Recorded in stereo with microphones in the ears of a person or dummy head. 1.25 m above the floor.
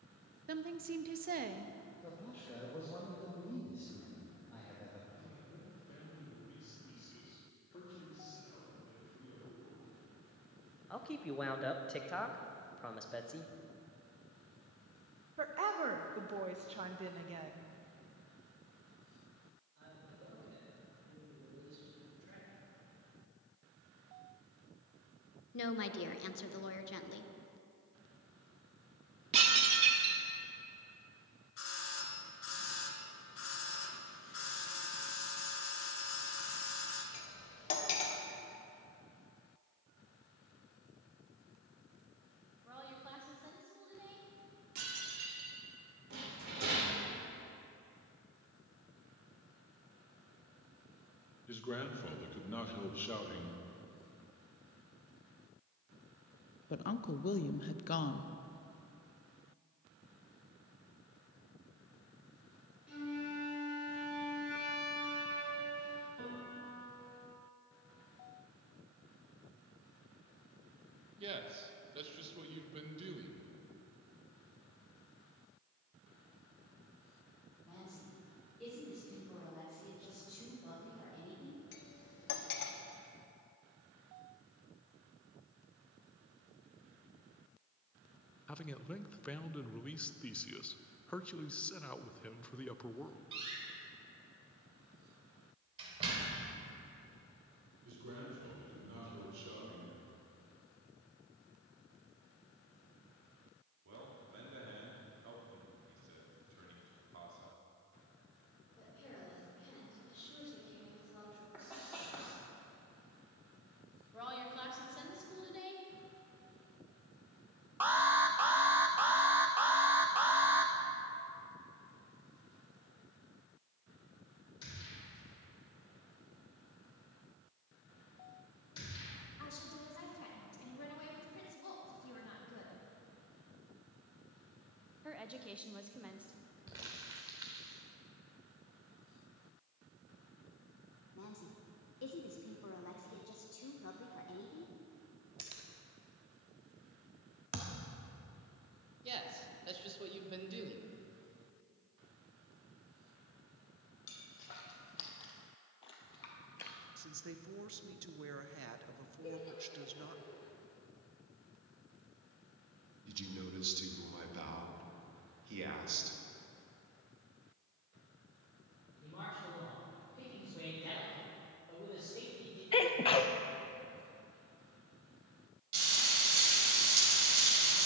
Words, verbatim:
Something seemed to say. The pasha was one of the meanest men I have ever met. A whole family of these species perching south of the tree of authority. I'll keep you wound up, TikTok, promised Betsy. Forever, the boys chimed in again. I want to go again when you release me from the dragon. No, my dear, answered the lawyer gently. Were all your classes in school today? His grandfather could not help shouting, but Uncle William had gone. Yes, that's just what you've been doing. Nancy, isn't this paper or Alexia just too bubbly for anything? Having at length found and released Theseus, Hercules set out with him for the upper world. His grandfather could not help shouting, "Well, lend a hand, help me," he said, turning to Mufasa. But Peril, if you can't, assures we carry his loved ones. Were all your classes in school today? I shall do as I threatened and run away with Prince Wolf if you are not good. Her education was commenced. Nancy, isn't this pink or Alexia just too bubbly for anything? Yes, that's just what you've been doing. Since they force me to wear a hat of a form which does not... Did you notice to whom I bowed? He asked. He marched along, picking his way delicately, but with a stately dignity.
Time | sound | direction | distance
0.5 | a woman speaking | 45° right (ahead or behind) | 0.6 m
2.0 | a man speaking | 10° left (ahead or behind) | 1.8 m
5.1 | a man speaking | 40° left (ahead or behind) | 2.5 m
10.9 | a man speaking | 5° left (ahead or behind) | 0.9 m
15.4 | a woman speaking | 30° right (ahead or behind) | 0.9 m
19.8 | a man speaking | 70° right (ahead or behind) | 6 m
25.5 | a woman speaking | 65° left (ahead or behind) | 0.9 m
29.3 | dishes clattering | 35° right (ahead or behind) | 1.4 m
31.6 | a doorbell | 70° left (ahead or behind) | 1.5 m
37.1 | cutlery clinking | 40° left (ahead or behind) | 1.7 m
42.6 | a woman speaking | 10° right (ahead or behind) | 1.9 m
44.8 | dishes clattering | 80° right | 2 m
46.1 | a rattle | 60° right (ahead or behind) | 4 m
51.5 | a man speaking | 10° left (ahead or behind) | 1.4 m
56.7 | a woman speaking | 40° left (ahead or behind) | 0.5 m
62.9 | a flute | 5° right (ahead or behind) | 5.5 m
66.2 | a piano | 80° right | 6 m
71.2 | a man speaking | 35° right (ahead or behind) | 1.3 m
77.6 | a woman speaking | 5° left (ahead or behind) | 5 m
81.7 | cutlery clinking | 65° left (ahead or behind) | 1.1 m
88.5 | a man speaking | 10° left (ahead or behind) | 0.5 m
93.3 | a door slam | 35° right (ahead or behind) | 3.5 m
97.8 | a man speaking | 80° right | 3.5 m
103.8 | a man speaking | 70° right (ahead or behind) | 2.5 m
108.8 | a woman speaking | 10° left (ahead or behind) | 5.5 m
111.5 | writing | 5° right (ahead or behind) | 4 m
114.1 | a woman speaking | 5° right (ahead or behind) | 3.5 m
117.8 | an alarm | 10° right (ahead or behind) | 0.8 m
124.6 | a gunshot | 25° left (ahead or behind) | 5 m
129.4 | a woman speaking | 80° left | 1.7 m
135.0 | a woman speaking | 5° right (ahead or behind) | 0.8 m
136.7 | crumpling | 15° right (ahead or behind) | 1.1 m
141.2 | a woman speaking | 80° left | 1.0 m
145.4 | a finger snap | 35° right (ahead or behind) | 1.8 m
147.5 | a thud | 45° right (ahead or behind) | 1.4 m
149.0 | a man speaking | 30° right (ahead or behind) | 1.4 m
154.1 | footsteps | 40° left (ahead or behind) | 3 m
157.0 | a woman speaking | 65° right (ahead or behind) | 0.8 m
159.2 | laughter | 25° left (ahead or behind) | 2 m
163.1 | a man speaking | 70° right (ahead or behind) | 1.5 m
169.0 | a man speaking | 20° left (ahead or behind) | 3.5 m
172.7 | a sneeze | 30° left (ahead or behind) | 0.8 m
175.7 | frying | 55° right (ahead or behind) | 5 m